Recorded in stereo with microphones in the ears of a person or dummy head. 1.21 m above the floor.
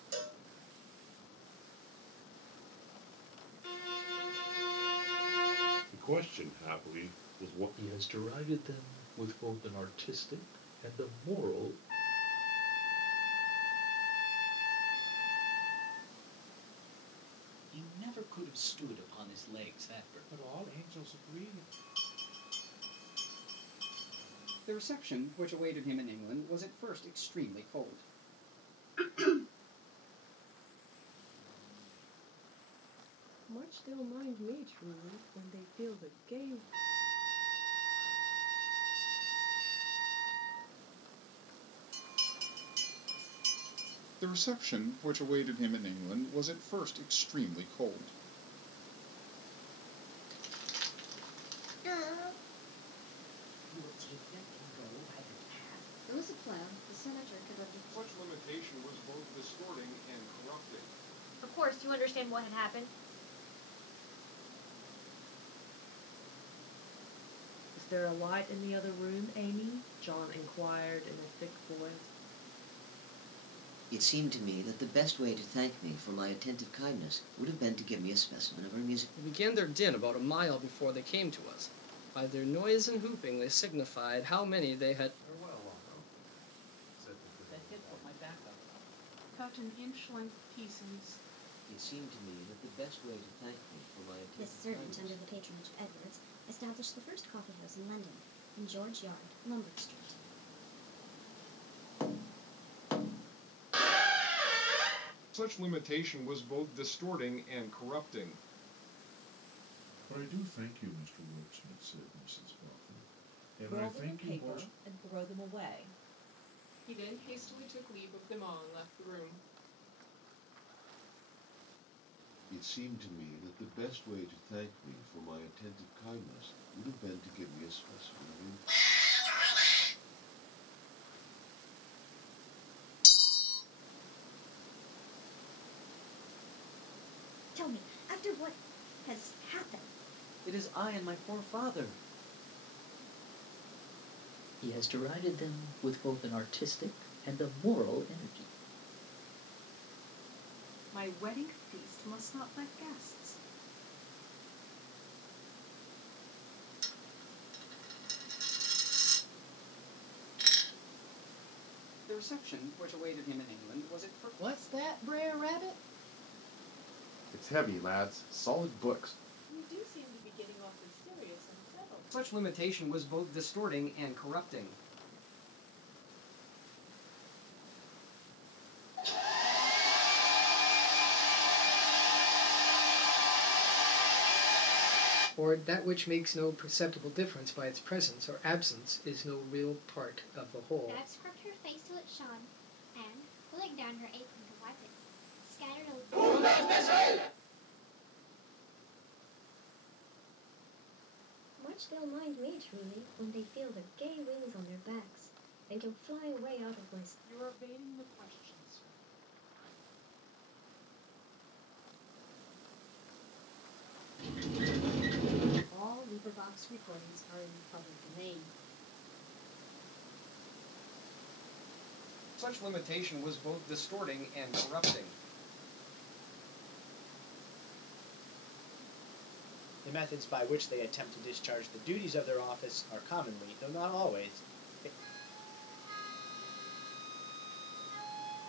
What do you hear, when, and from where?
0.1 s a cowbell: 80° right, 1.0 m
3.6 s a violin: 75° left (ahead or behind), 0.8 m
5.9 s a man speaking: 45° right (ahead or behind), 0.8 m
7.8 s a man speaking: 30° right (ahead or behind), 0.9 m
11.9 s a trumpet: 45° left (ahead or behind), 0.6 m
17.7 s a man speaking: 40° right (ahead or behind), 1.1 m
20.3 s a man speaking: 30° right (ahead or behind), 1.0 m
21.7 s a bell: 30° left (ahead or behind), 1.5 m
24.7 s a man speaking: 45° right (ahead or behind), 0.6 m
29.0 s throat clearing: centre (ahead or behind), 1.1 m
33.5 s a woman speaking: 15° right (ahead or behind), 0.5 m
36.7 s a trumpet: 50° right (ahead or behind), 0.5 m
41.9 s a bell: 60° right (ahead or behind), 1.1 m
44.2 s a man speaking: 30° right (ahead or behind), 0.6 m
50.3 s crumpling: 85° right, 0.8 m
51.8 s a child speaking: 55° left (ahead or behind), 0.6 m
53.7 s a man speaking: 35° left (ahead or behind), 1.8 m
56.1 s a woman speaking: 50° left (ahead or behind), 0.6 m
57.9 s a man speaking: 35° left (ahead or behind), 1.6 m
61.4 s a woman speaking: 85° left, 0.7 m
67.8 s a woman speaking: 55° left (ahead or behind), 0.5 m
73.9 s a man speaking: 70° right (ahead or behind), 0.9 m
79.2 s a man speaking: 55° left (ahead or behind), 0.5 m
85.2 s a man speaking: 40° left (ahead or behind), 1.8 m
87.5 s a man speaking: 10° left (ahead or behind), 1.7 m
89.3 s a woman speaking: 35° left (ahead or behind), 1.0 m
91.7 s a man speaking: 30° left (ahead or behind), 1.1 m
94.4 s a woman speaking: 40° right (ahead or behind), 0.6 m
99.8 s tapping: 10° left (ahead or behind), 0.9 m
103.7 s a squeak: 10° right (ahead or behind), 0.5 m
105.3 s a man speaking: centre (ahead or behind), 1.2 m
110.1 s a man speaking: 60° right (ahead or behind), 0.9 m
113.7 s a woman speaking: 30° right (ahead or behind), 0.9 m
116.9 s a woman speaking: 35° left (ahead or behind), 1.4 m
122.5 s a man speaking: 20° left (ahead or behind), 0.9 m
128.7 s a shout: 20° left (ahead or behind), 1.8 m
133.0 s a bell: 55° left (ahead or behind), 0.5 m
137.6 s a woman speaking: 35° left (ahead or behind), 0.7 m
140.4 s a man speaking: 10° right (ahead or behind), 0.7 m
144.6 s a man speaking: 20° left (ahead or behind), 0.7 m
150.9 s a woman speaking: 10° left (ahead or behind), 1.0 m
156.8 s a dropped coin: 60° right (ahead or behind), 0.9 m
162.1 s a man speaking: 15° left (ahead or behind), 1.2 m
164.4 s a woman speaking: 25° right (ahead or behind), 0.6 m
167.3 s a man speaking: 25° left (ahead or behind), 0.5 m
169.5 s a woman speaking: 20° left (ahead or behind), 1.4 m
172.1 s a man speaking: 85° left, 0.9 m
179.0 s a hair dryer: 55° left (ahead or behind), 1.4 m
185.4 s a man speaking: 10° left (ahead or behind), 0.7 m
190.9 s a woman speaking: 40° left (ahead or behind), 1.0 m
196.1 s a shout: 60° right (ahead or behind), 1.1 m
201.6 s a woman speaking: 45° right (ahead or behind), 0.8 m
207.2 s a woman speaking: 5° left (ahead or behind), 1.0 m
214.2 s a sliding door: 40° right (ahead or behind), 0.7 m
215.7 s a woman speaking: 10° left (ahead or behind), 2 m
222.4 s a man speaking: 5° right (ahead or behind), 1.0 m
224.5 s writing: 40° right (ahead or behind), 0.8 m
229.8 s a man speaking: 30° left (ahead or behind), 0.6 m
235.0 s a flute: 25° right (ahead or behind), 0.6 m